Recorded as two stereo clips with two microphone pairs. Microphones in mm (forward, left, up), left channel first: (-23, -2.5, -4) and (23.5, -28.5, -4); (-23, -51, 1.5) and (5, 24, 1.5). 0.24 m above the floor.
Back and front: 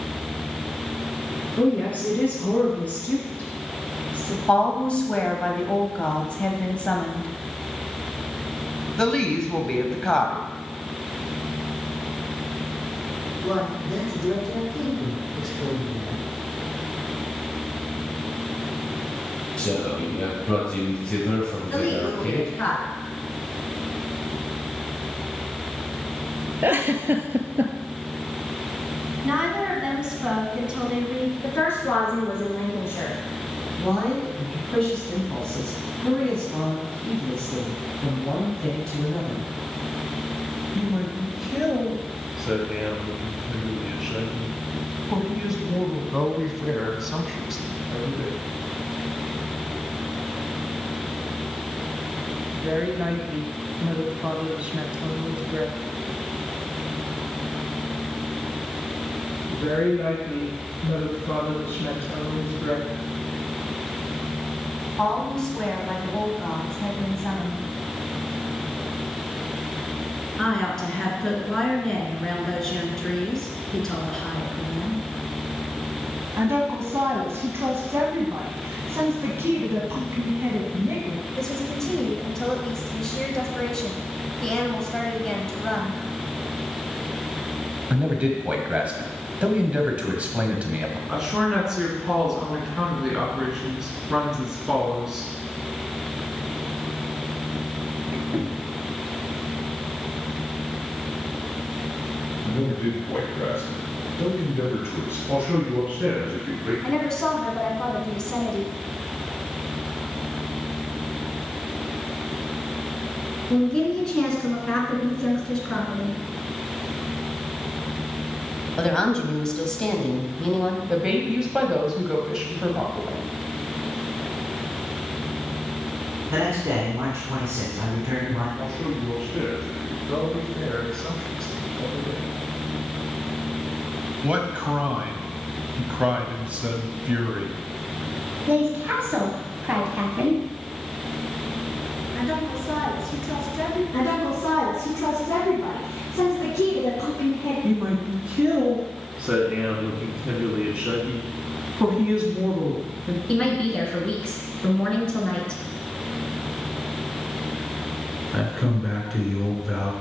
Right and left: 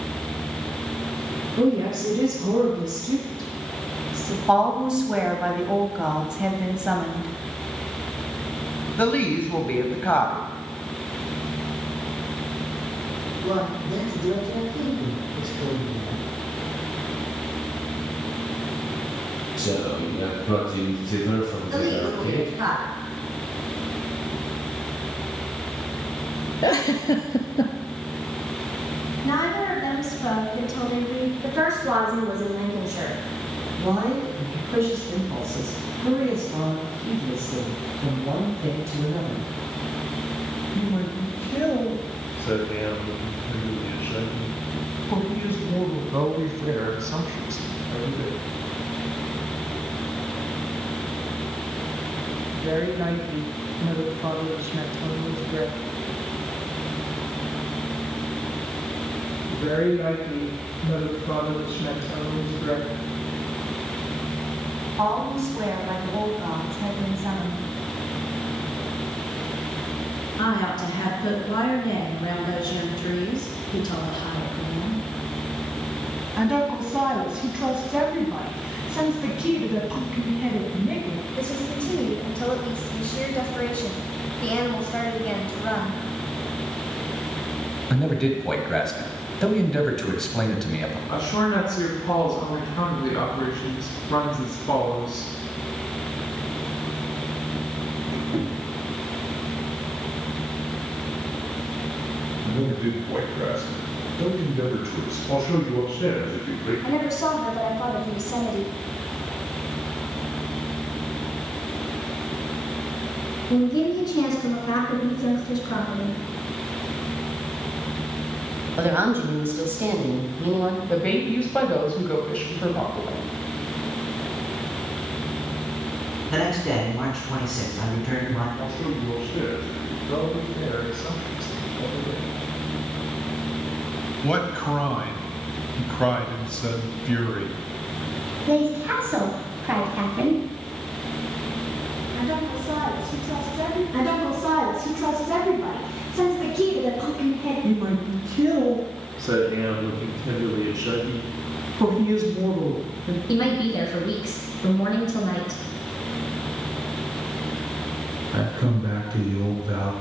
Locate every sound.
1.6 s a woman speaking: 95° left, 3.5 m
4.5 s a woman speaking: 135° left, 1.2 m
9.0 s a woman speaking: 145° right, 1.3 m
13.4 s a man speaking: 70° left, 3.5 m
19.6 s a man speaking: 135° right, 4 m
21.7 s a woman speaking: 100° left, 3 m
26.6 s a giggle: 75° right, 0.9 m
29.2 s a woman speaking: 95° right, 1.7 m
31.4 s a woman speaking: 115° left, 4 m
33.8 s a man speaking: 90° left, 1.8 m
40.8 s a man speaking: 100° right, 1.3 m
46.1 s a man speaking: 55° left, 1.4 m
52.5 s a woman speaking: 35° left, 1.3 m
59.5 s a woman speaking: 160° right, 3 m
65.0 s a woman speaking: 80° left, 2 m
70.4 s a woman speaking: 125° right, 2.5 m
76.4 s a woman speaking: 10° right, 1.4 m
81.4 s a woman speaking: 150° right, 1.4 m
87.9 s a man speaking: 35° right, 1.3 m
91.1 s a woman speaking: 105° right, 2.5 m
98.0 s a squeak: 30° left, 1.6 m
102.4 s a man speaking: 115° left, 4.5 m
105.3 s a man speaking: 85° right, 2.5 m
106.8 s a woman speaking: 130° right, 2 m
113.5 s a woman speaking: 130° right, 2.5 m
118.8 s a woman speaking: 90° left, 1.3 m
120.9 s a woman speaking: 75° right, 1.0 m
126.3 s a man speaking: 35° right, 2.5 m
128.6 s a man speaking: 125° right, 4.5 m
130.1 s a man speaking: 130° right, 3 m
134.2 s a man speaking: 55° right, 1.3 m
138.5 s a woman speaking: 20° left, 1.2 m
142.2 s a woman speaking: 75° left, 3.5 m
143.9 s a woman speaking: 150° left, 2.5 m
147.6 s a man speaking: 45° left, 1.9 m
153.3 s a woman speaking: 135° right, 3 m
158.3 s a man speaking: 65° left, 3 m